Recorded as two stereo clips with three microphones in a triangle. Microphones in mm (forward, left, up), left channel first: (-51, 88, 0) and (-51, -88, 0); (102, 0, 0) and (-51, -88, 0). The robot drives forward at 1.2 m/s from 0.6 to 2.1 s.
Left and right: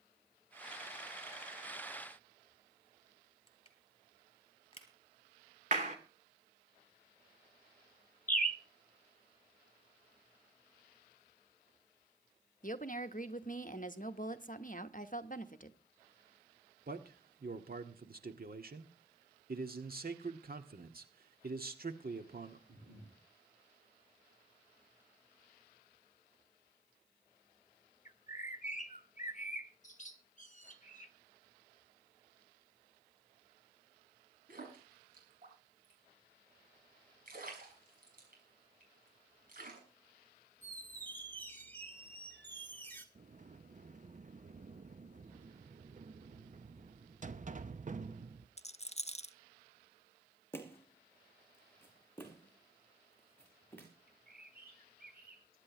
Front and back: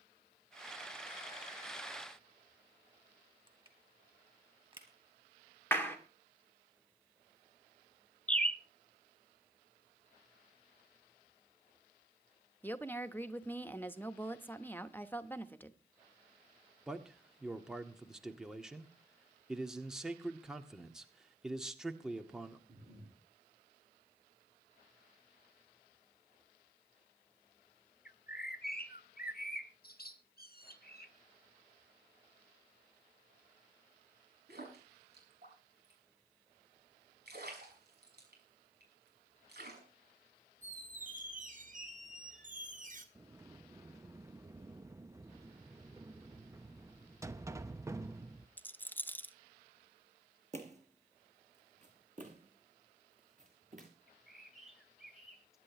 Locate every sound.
3.5 s crushing: 150° left, 3.5 m
5.7 s a clap: 45° right, 2.5 m
8.3 s a bird: 110° left, 0.7 m
12.6 s a woman speaking: 105° left, 1.0 m
16.9 s a man speaking: 65° right, 1.6 m
22.7 s breathing: 95° right, 8.5 m
28.1 s a bird: 50° left, 0.8 m
34.5 s a splash: 125° right, 5.5 m
40.6 s a squeak: 170° left, 1.6 m
43.1 s a sliding door: 80° right, 0.7 m
48.6 s a rattle: 105° left, 0.5 m
50.5 s footsteps: 165° left, 1.9 m; by 53.9 s 170° left, 3.5 m
54.1 s a bird: 60° right, 2.5 m